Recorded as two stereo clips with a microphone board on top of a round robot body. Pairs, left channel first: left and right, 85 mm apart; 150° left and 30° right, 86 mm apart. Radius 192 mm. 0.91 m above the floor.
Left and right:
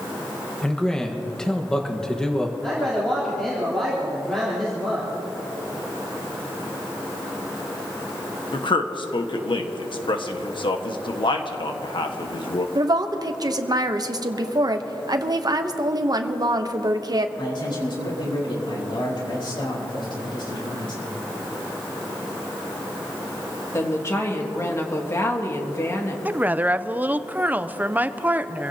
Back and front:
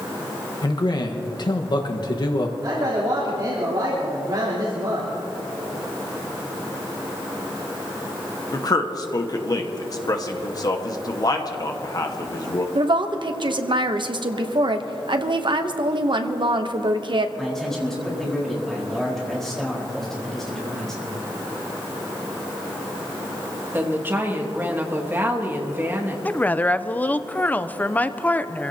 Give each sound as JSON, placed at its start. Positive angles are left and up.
{"t": 0.6, "sound": "a man speaking", "azimuth_deg": 170, "distance_m": 1.5}
{"t": 2.6, "sound": "a man speaking", "azimuth_deg": 5, "distance_m": 4.0}
{"t": 8.5, "sound": "a man speaking", "azimuth_deg": 110, "distance_m": 1.6}
{"t": 12.8, "sound": "a woman speaking", "azimuth_deg": -50, "distance_m": 1.1}
{"t": 17.4, "sound": "a man speaking", "azimuth_deg": 65, "distance_m": 4.5}
{"t": 23.7, "sound": "a woman speaking", "azimuth_deg": 35, "distance_m": 2.5}
{"t": 26.2, "sound": "a woman speaking", "azimuth_deg": -150, "distance_m": 0.9}